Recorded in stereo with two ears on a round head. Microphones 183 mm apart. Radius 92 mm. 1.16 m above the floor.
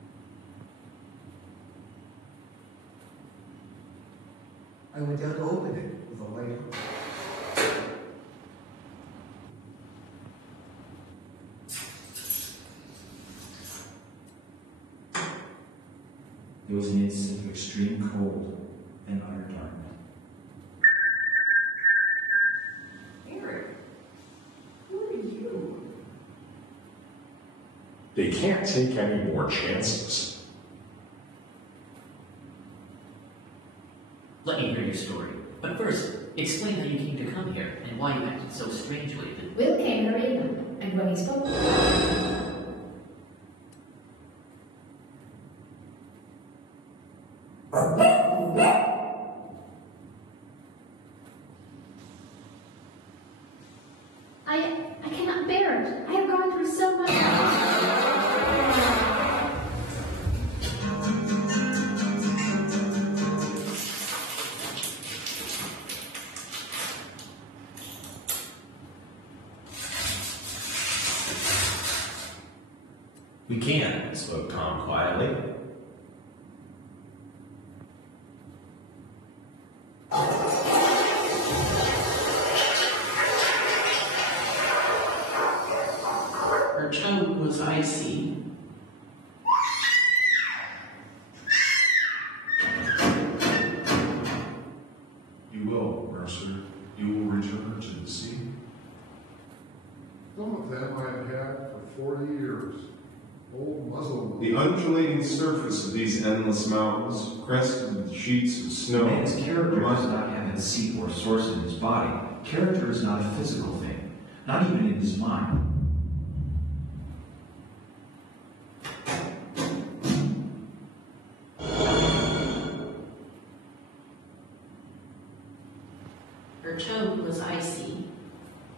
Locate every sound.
4.9 s a man speaking: 15° right (ahead or behind), 1.1 m
6.7 s a sliding door: 10° right (ahead or behind), 0.6 m
11.7 s keys jangling: 50° left (ahead or behind), 1.7 m
15.1 s chopping: 65° left (ahead or behind), 1.7 m
16.7 s a man speaking: 40° right (ahead or behind), 1.1 m
20.8 s an alarm: 25° right (ahead or behind), 1.3 m
23.2 s a woman speaking: 60° left (ahead or behind), 1.1 m
28.2 s a man speaking: 65° left (ahead or behind), 1.0 m
34.5 s a man speaking: 25° left (ahead or behind), 0.6 m
39.5 s a woman speaking: 60° left (ahead or behind), 1.1 m
41.5 s a whoosh: 20° right (ahead or behind), 0.8 m
47.7 s a dog barking: 5° left (ahead or behind), 0.9 m
54.5 s a woman speaking: 50° left (ahead or behind), 0.5 m
57.1 s a zipper: 55° left (ahead or behind), 1.2 m
58.4 s footsteps: 20° right (ahead or behind), 1.2 m; by 60.7 s 25° left (ahead or behind), 1.4 m
60.8 s a guitar: 50° left (ahead or behind), 1.6 m
63.6 s crumpling: 35° right (ahead or behind), 0.9 m
69.7 s a crack: 35° left (ahead or behind), 0.8 m
73.5 s a man speaking: 60° left (ahead or behind), 0.8 m
80.1 s a toilet flushing: 85° left, 0.5 m
86.8 s a woman speaking: 75° left (ahead or behind), 1.5 m
89.5 s a baby crying: 40° left (ahead or behind), 1.1 m
92.6 s a rattle: 60° left (ahead or behind), 1.3 m
95.5 s a man speaking: 70° left (ahead or behind), 1.4 m
100.4 s a man speaking: 55° left (ahead or behind), 0.8 m
104.4 s a man speaking: 30° left (ahead or behind), 1.0 m
109.0 s a man speaking: 40° right (ahead or behind), 1.3 m
115.5 s a thud: 40° left (ahead or behind), 1.6 m
118.8 s tape being pulled: 35° right (ahead or behind), 0.7 m
121.6 s a whoosh: 10° right (ahead or behind), 1.1 m
126.6 s a woman speaking: 60° left (ahead or behind), 1.0 m